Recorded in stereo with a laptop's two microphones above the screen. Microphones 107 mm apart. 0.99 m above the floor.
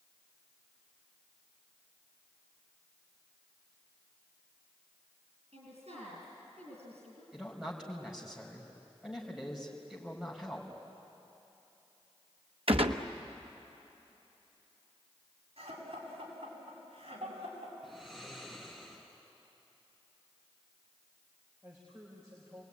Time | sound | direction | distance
5.5 | a woman speaking | 80° right | 9 m
7.3 | a man speaking | 10° right (ahead or behind) | 4.5 m
12.7 | a gunshot | 60° right (ahead or behind) | 1.0 m
15.6 | laughter | 80° right | 8 m
17.8 | snoring | 5° right (ahead or behind) | 4.5 m
21.6 | a man speaking | 30° right (ahead or behind) | 4 m